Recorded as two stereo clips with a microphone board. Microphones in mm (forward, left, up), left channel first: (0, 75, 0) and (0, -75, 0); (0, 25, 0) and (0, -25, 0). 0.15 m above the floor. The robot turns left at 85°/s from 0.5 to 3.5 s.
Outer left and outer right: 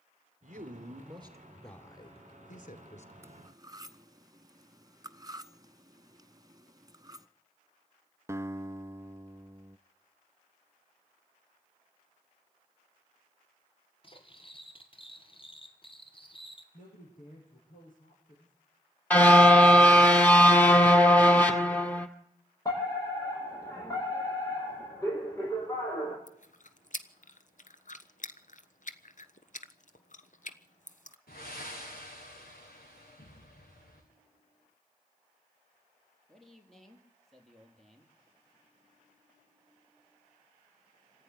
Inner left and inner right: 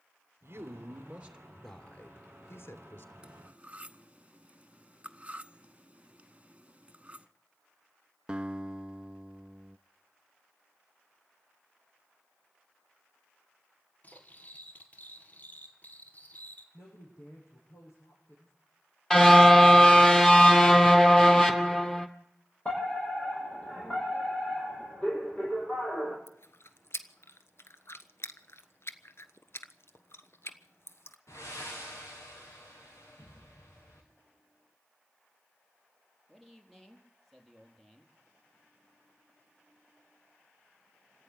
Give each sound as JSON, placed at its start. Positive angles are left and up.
{"t": 0.4, "sound": "a man speaking", "azimuth_deg": -85, "distance_m": 3.0}
{"t": 3.2, "sound": "cutlery clinking", "side_deg": -20, "distance_m": 0.9}
{"t": 8.3, "sound": "a guitar", "side_deg": -20, "distance_m": 0.6}
{"t": 14.0, "sound": "cutlery clinking", "side_deg": 35, "distance_m": 2.5}
{"t": 16.7, "sound": "a woman speaking", "side_deg": 65, "distance_m": 7.5}
{"t": 19.1, "sound": "a car horn", "side_deg": 10, "distance_m": 2.0}
{"t": 22.6, "sound": "a fire alarm", "side_deg": 25, "distance_m": 9.5}
{"t": 26.3, "sound": "chewing", "side_deg": 60, "distance_m": 1.2}
{"t": 31.3, "sound": "breathing", "side_deg": 85, "distance_m": 6.0}
{"t": 36.3, "sound": "a man speaking", "side_deg": 0, "distance_m": 5.0}